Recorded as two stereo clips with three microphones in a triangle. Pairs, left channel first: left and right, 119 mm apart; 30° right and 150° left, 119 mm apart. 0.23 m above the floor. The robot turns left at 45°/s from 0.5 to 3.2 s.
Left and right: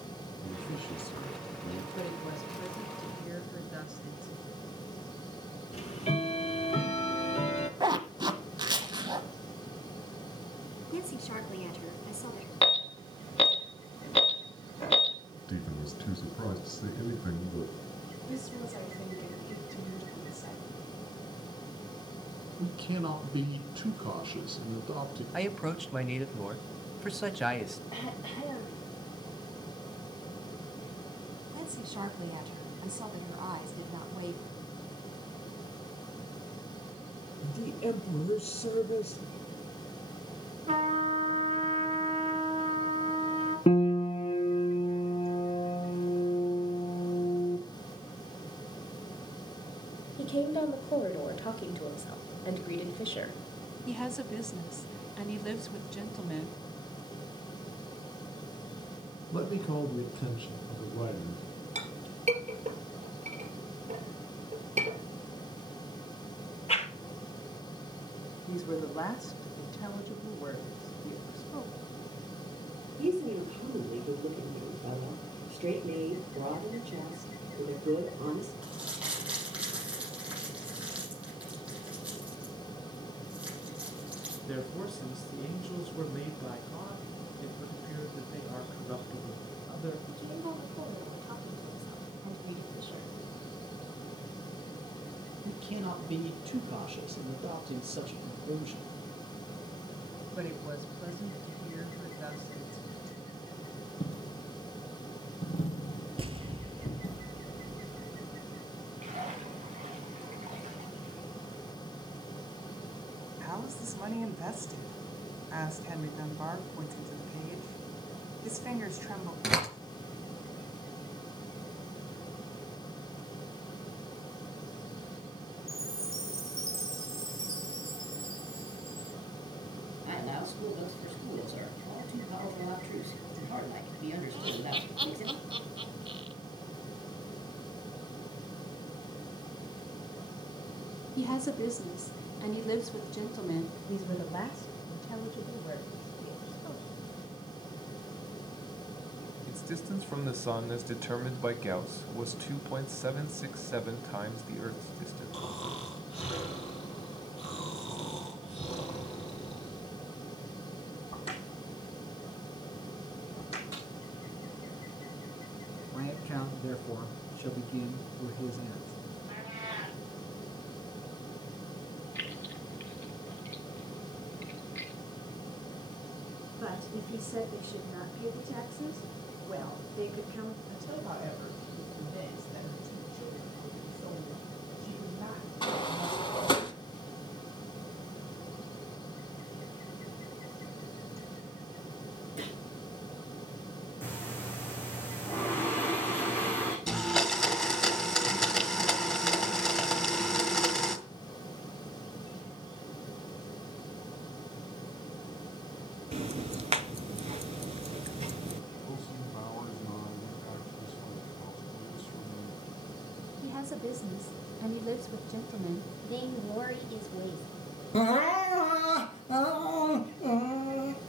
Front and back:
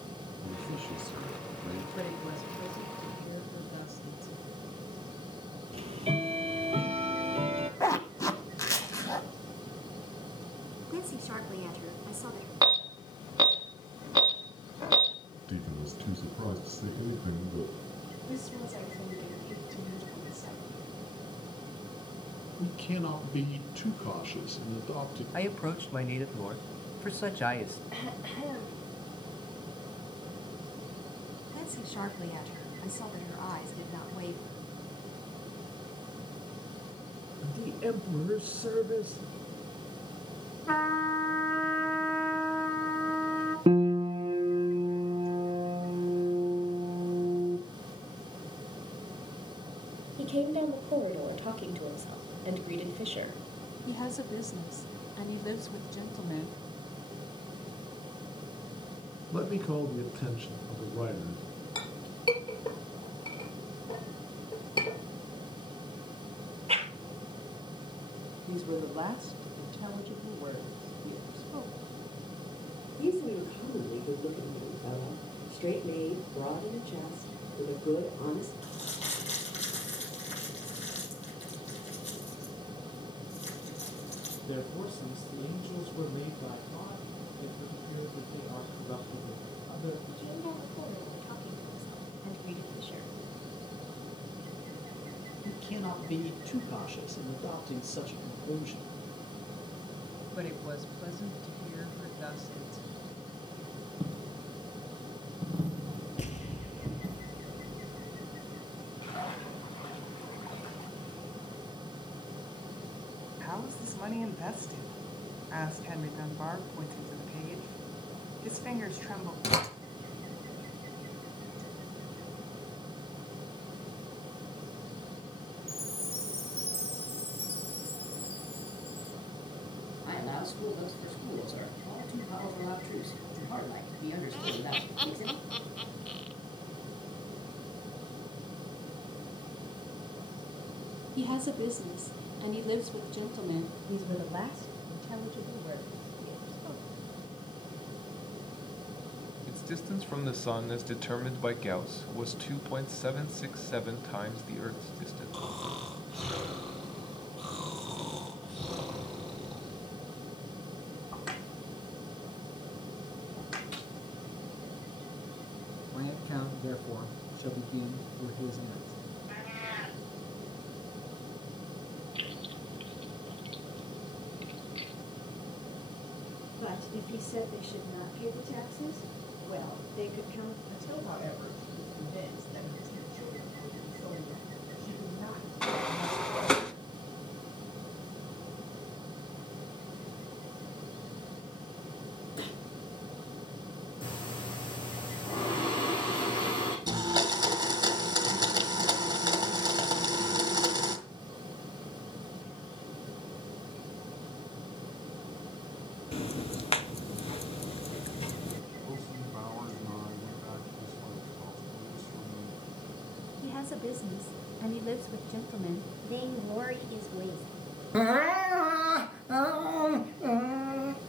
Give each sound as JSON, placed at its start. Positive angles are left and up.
{"t": 0.4, "sound": "a man speaking", "azimuth_deg": 140, "distance_m": 2.0}
{"t": 1.9, "sound": "a woman speaking", "azimuth_deg": 50, "distance_m": 3.0}
{"t": 5.7, "sound": "ticking", "azimuth_deg": 115, "distance_m": 1.4}
{"t": 7.8, "sound": "a zipper", "azimuth_deg": -75, "distance_m": 1.4}
{"t": 10.9, "sound": "a woman speaking", "azimuth_deg": 85, "distance_m": 3.0}
{"t": 12.6, "sound": "an alarm", "azimuth_deg": 100, "distance_m": 2.5}
{"t": 15.5, "sound": "a man speaking", "azimuth_deg": 130, "distance_m": 3.0}
{"t": 18.3, "sound": "a woman speaking", "azimuth_deg": 30, "distance_m": 6.0}
{"t": 22.6, "sound": "a man speaking", "azimuth_deg": -45, "distance_m": 2.5}
{"t": 25.3, "sound": "a man speaking", "azimuth_deg": 5, "distance_m": 0.9}
{"t": 27.9, "sound": "throat clearing", "azimuth_deg": 35, "distance_m": 5.0}
{"t": 31.5, "sound": "a woman speaking", "azimuth_deg": -55, "distance_m": 2.0}
{"t": 37.4, "sound": "a woman speaking", "azimuth_deg": 75, "distance_m": 2.0}
{"t": 40.7, "sound": "a trumpet", "azimuth_deg": -100, "distance_m": 1.8}
{"t": 43.7, "sound": "a piano", "azimuth_deg": 115, "distance_m": 0.6}
{"t": 50.2, "sound": "a woman speaking", "azimuth_deg": 135, "distance_m": 2.5}
{"t": 53.9, "sound": "a woman speaking", "azimuth_deg": 10, "distance_m": 1.3}
{"t": 59.3, "sound": "a man speaking", "azimuth_deg": 55, "distance_m": 3.0}
{"t": 61.8, "sound": "a clink", "azimuth_deg": -80, "distance_m": 3.0}
{"t": 66.7, "sound": "a whoosh", "azimuth_deg": 120, "distance_m": 1.8}
{"t": 68.5, "sound": "a woman speaking", "azimuth_deg": 135, "distance_m": 1.7}
{"t": 73.0, "sound": "a woman speaking", "azimuth_deg": -70, "distance_m": 4.0}
{"t": 78.6, "sound": "crumpling", "azimuth_deg": -10, "distance_m": 6.5}
{"t": 84.5, "sound": "a man speaking", "azimuth_deg": 5, "distance_m": 3.0}
{"t": 90.1, "sound": "a woman speaking", "azimuth_deg": -40, "distance_m": 2.5}
{"t": 95.5, "sound": "a man speaking", "azimuth_deg": -55, "distance_m": 3.5}
{"t": 100.3, "sound": "a woman speaking", "azimuth_deg": -130, "distance_m": 1.1}
{"t": 104.0, "sound": "a dropped coin", "azimuth_deg": 70, "distance_m": 2.0}
{"t": 106.2, "sound": "an explosion", "azimuth_deg": -50, "distance_m": 0.8}
{"t": 109.0, "sound": "a splash", "azimuth_deg": -75, "distance_m": 5.5}
{"t": 113.4, "sound": "a woman speaking", "azimuth_deg": -140, "distance_m": 1.6}
{"t": 119.4, "sound": "a door slam", "azimuth_deg": -5, "distance_m": 3.0}
{"t": 125.7, "sound": "a chime", "azimuth_deg": -30, "distance_m": 2.5}
{"t": 130.1, "sound": "a man speaking", "azimuth_deg": -80, "distance_m": 4.0}
{"t": 134.3, "sound": "laughter", "azimuth_deg": -110, "distance_m": 2.0}
{"t": 141.2, "sound": "a woman speaking", "azimuth_deg": 135, "distance_m": 2.0}
{"t": 143.9, "sound": "a woman speaking", "azimuth_deg": 125, "distance_m": 1.5}
{"t": 149.5, "sound": "a man speaking", "azimuth_deg": -95, "distance_m": 1.0}
{"t": 155.3, "sound": "snoring", "azimuth_deg": 55, "distance_m": 2.5}
{"t": 161.1, "sound": "a crack", "azimuth_deg": 55, "distance_m": 4.0}
{"t": 163.7, "sound": "a snare drum", "azimuth_deg": -25, "distance_m": 8.5}
{"t": 165.9, "sound": "a man speaking", "azimuth_deg": 25, "distance_m": 2.0}
{"t": 169.3, "sound": "a cat meowing", "azimuth_deg": -25, "distance_m": 8.0}
{"t": 172.2, "sound": "keys jangling", "azimuth_deg": 155, "distance_m": 1.4}
{"t": 176.6, "sound": "a woman speaking", "azimuth_deg": -20, "distance_m": 3.0}
{"t": 180.7, "sound": "a woman speaking", "azimuth_deg": -30, "distance_m": 8.0}
{"t": 185.6, "sound": "a sliding door", "azimuth_deg": 50, "distance_m": 1.2}
{"t": 192.4, "sound": "a gunshot", "azimuth_deg": -80, "distance_m": 5.5}
{"t": 194.0, "sound": "breathing", "azimuth_deg": 15, "distance_m": 3.5}
{"t": 196.9, "sound": "a blender", "azimuth_deg": 170, "distance_m": 2.0}
{"t": 206.1, "sound": "ticking", "azimuth_deg": -65, "distance_m": 0.8}
{"t": 208.8, "sound": "a man speaking", "azimuth_deg": 95, "distance_m": 2.0}
{"t": 213.4, "sound": "a woman speaking", "azimuth_deg": -80, "distance_m": 1.1}
{"t": 216.0, "sound": "a woman speaking", "azimuth_deg": 95, "distance_m": 1.3}
{"t": 217.9, "sound": "crying", "azimuth_deg": 70, "distance_m": 1.7}